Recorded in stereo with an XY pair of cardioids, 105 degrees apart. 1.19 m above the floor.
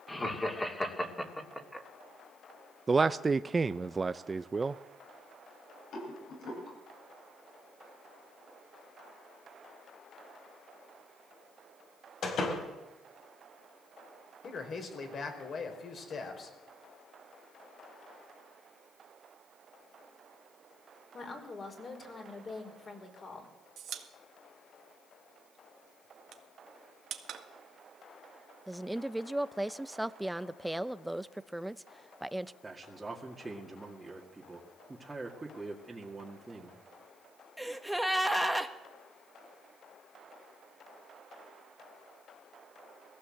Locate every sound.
0.1 s laughter: 20° left, 3.5 m; by 1.9 s 5° left, 3 m
2.9 s a man speaking: 25° right, 0.5 m
5.9 s a rattle: 65° left, 9 m
12.2 s a door slam: 60° left, 5 m
14.4 s a man speaking: 45° left, 5 m
21.1 s a woman speaking: 40° left, 5 m
23.8 s a pop: 65° right, 1.8 m
28.7 s a woman speaking: 5° right, 0.7 m
32.6 s a man speaking: 20° right, 2 m
37.6 s a gasp: 5° right, 1.5 m